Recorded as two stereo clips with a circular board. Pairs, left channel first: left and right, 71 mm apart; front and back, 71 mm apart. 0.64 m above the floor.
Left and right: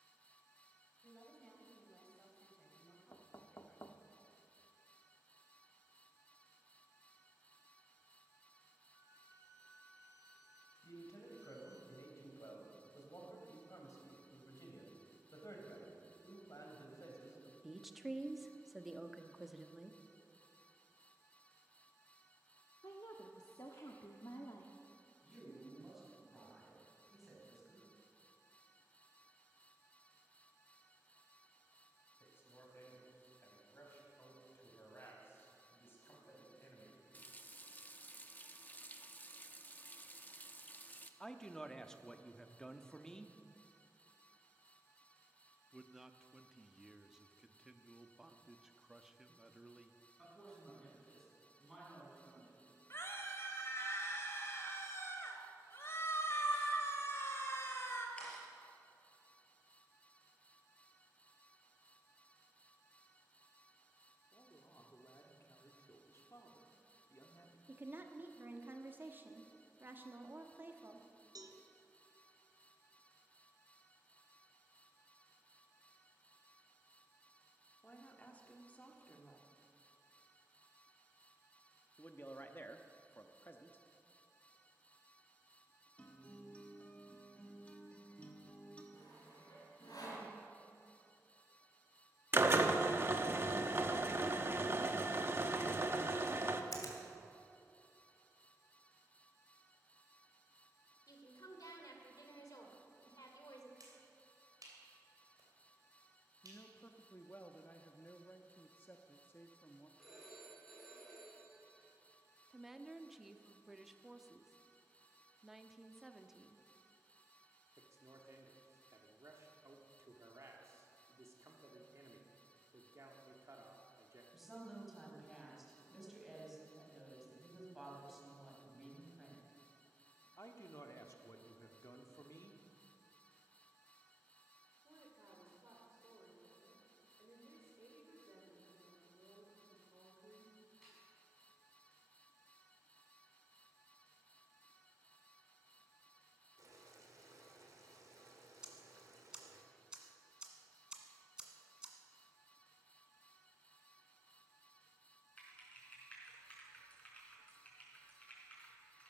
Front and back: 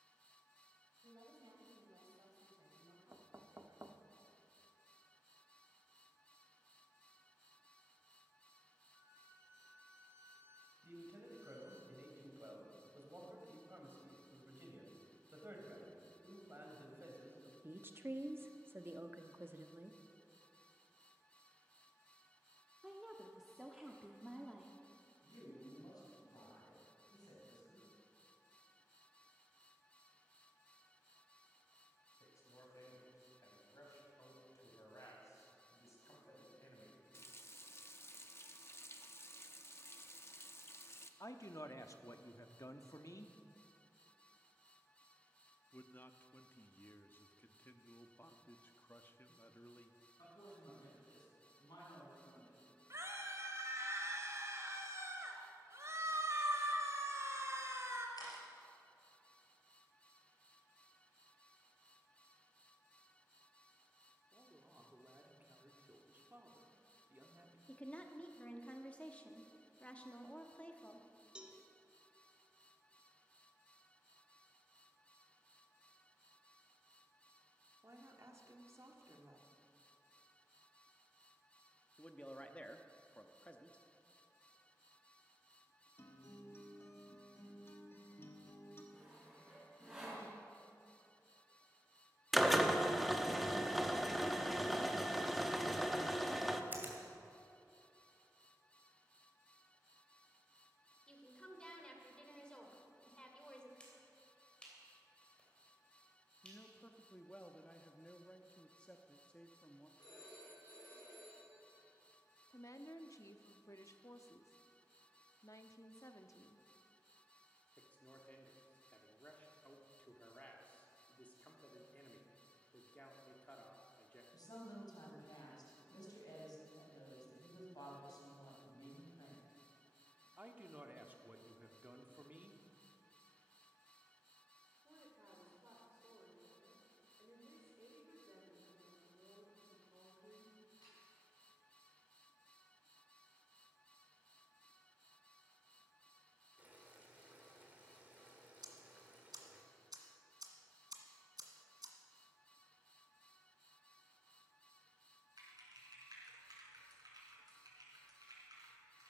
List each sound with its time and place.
1.0 s a woman speaking: 170° left, 3.5 m
3.1 s knocking: 135° left, 0.7 m
8.9 s a violin: 130° right, 3.5 m
10.8 s a man speaking: 125° left, 3 m
17.6 s a woman speaking: 170° right, 0.8 m
22.8 s a woman speaking: 100° left, 0.9 m
25.2 s a man speaking: 5° right, 4.5 m
32.2 s a man speaking: 35° left, 4 m
37.1 s a running tap: 35° left, 0.6 m
41.2 s a man speaking: 10° left, 0.8 m
45.7 s a man speaking: 20° right, 0.7 m
50.2 s a man speaking: straight ahead, 6.5 m
52.9 s a scream: 140° left, 2.5 m
58.2 s a camera shutter: 20° left, 4 m
64.3 s a man speaking: 125° left, 1.3 m
67.7 s a woman speaking: 60° right, 1.1 m
71.3 s a cowbell: 100° right, 1.6 m
77.8 s a woman speaking: 150° left, 1.6 m
82.0 s a man speaking: 60° left, 0.7 m
86.0 s a guitar: 30° left, 1.5 m
88.9 s sawing: 100° left, 6 m
92.3 s a drill: 90° right, 0.9 m
96.7 s a finger snap: 120° left, 2 m
101.1 s a woman speaking: 75° left, 2.5 m
103.8 s a finger snap: 75° right, 3 m
106.4 s a man speaking: 65° left, 0.7 m
110.0 s a phone ringing: 5° right, 5.5 m
112.5 s a woman speaking: 10° right, 0.8 m
117.8 s a man speaking: 65° right, 1.3 m
124.3 s a woman speaking: 5° right, 3.5 m
130.4 s a man speaking: 120° left, 1.2 m
134.8 s a woman speaking: 130° right, 2 m
140.8 s a snare drum: straight ahead, 6.5 m
146.6 s boiling: 115° right, 1.8 m
148.6 s ticking: 165° right, 1.6 m
155.4 s typing on a keyboard: 160° left, 4 m